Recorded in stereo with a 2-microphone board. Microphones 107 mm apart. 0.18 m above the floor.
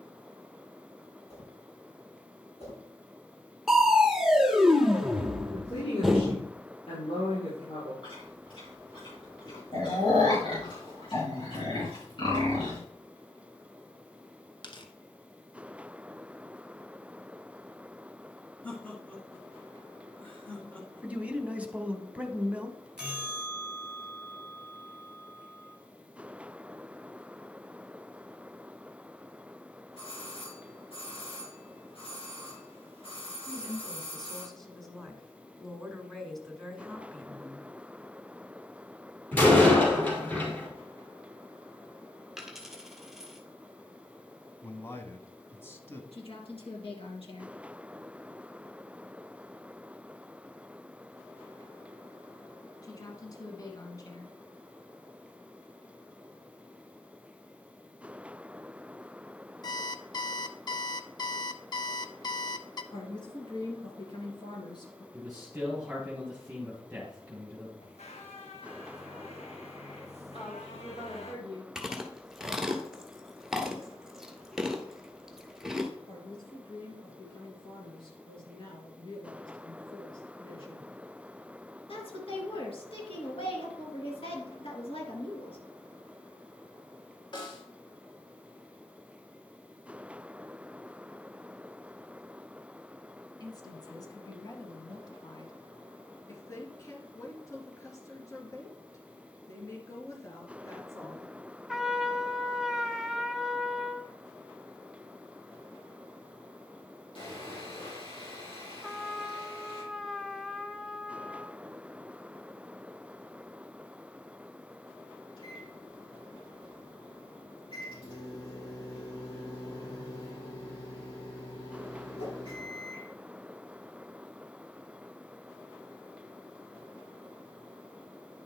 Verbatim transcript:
Completing and lowering the throttle. Would you eat a nice bowl of bread and milk? Please influence the sources of his life. Your order raised the very heartbeat of him. When lighted, it's still. She dropped into a big armchair. She dropped into a big armchair. Our youthful dream of becoming farmers. He was still harping on the theme of death, coming to the point. Oh, we thought I heard you. Our youthful dream of becoming farmers was now realized in the fullest measure. That's what they were, sticking away up over his head that was like a mule's. Instances could be readily multiplied. If they can't wait till the custards are baked, they may go without, that's all.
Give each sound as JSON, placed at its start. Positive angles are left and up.
{"t": 1.3, "sound": "a whoosh", "side_deg": 80, "distance_m": 5.0}
{"t": 3.7, "sound": "crushing", "side_deg": -5, "distance_m": 1.0}
{"t": 5.5, "sound": "a woman speaking", "side_deg": 75, "distance_m": 4.5}
{"t": 8.0, "sound": "chewing", "side_deg": 50, "distance_m": 4.0}
{"t": 14.6, "sound": "tearing paper", "side_deg": 50, "distance_m": 1.0}
{"t": 18.6, "sound": "laughter", "side_deg": 15, "distance_m": 2.5}
{"t": 21.0, "sound": "a man speaking", "side_deg": -15, "distance_m": 1.0}
{"t": 23.0, "sound": "a bell", "side_deg": -10, "distance_m": 1.6}
{"t": 30.0, "sound": "a doorbell", "side_deg": 60, "distance_m": 3.5}
{"t": 33.5, "sound": "a woman speaking", "side_deg": 0, "distance_m": 1.7}
{"t": 39.3, "sound": "a door slam", "side_deg": 20, "distance_m": 4.0}
{"t": 42.4, "sound": "a dropped coin", "side_deg": 0, "distance_m": 1.8}
{"t": 44.6, "sound": "a man speaking", "side_deg": 20, "distance_m": 1.0}
{"t": 46.1, "sound": "a woman speaking", "side_deg": 65, "distance_m": 2.0}
{"t": 52.8, "sound": "a woman speaking", "side_deg": 35, "distance_m": 1.4}
{"t": 59.6, "sound": "an alarm clock", "side_deg": 40, "distance_m": 0.6}
{"t": 62.9, "sound": "a woman speaking", "side_deg": 45, "distance_m": 2.5}
{"t": 65.1, "sound": "a man speaking", "side_deg": -10, "distance_m": 3.5}
{"t": 67.8, "sound": "a squeak", "side_deg": 85, "distance_m": 1.3}
{"t": 70.3, "sound": "a woman speaking", "side_deg": 60, "distance_m": 5.5}
{"t": 71.8, "sound": "chewing", "side_deg": -5, "distance_m": 1.4}
{"t": 76.1, "sound": "a woman speaking", "side_deg": 50, "distance_m": 4.0}
{"t": 81.9, "sound": "a woman speaking", "side_deg": 60, "distance_m": 3.0}
{"t": 87.3, "sound": "a snare drum", "side_deg": 50, "distance_m": 2.5}
{"t": 93.4, "sound": "a woman speaking", "side_deg": 40, "distance_m": 1.5}
{"t": 96.3, "sound": "a woman speaking", "side_deg": 30, "distance_m": 2.5}
{"t": 101.7, "sound": "a trumpet", "side_deg": -5, "distance_m": 0.7}
{"t": 107.2, "sound": "sawing", "side_deg": 60, "distance_m": 5.5}
{"t": 108.8, "sound": "a trumpet", "side_deg": 0, "distance_m": 0.7}
{"t": 115.4, "sound": "a microwave", "side_deg": 50, "distance_m": 5.0}
{"t": 122.2, "sound": "a whoosh", "side_deg": 80, "distance_m": 5.5}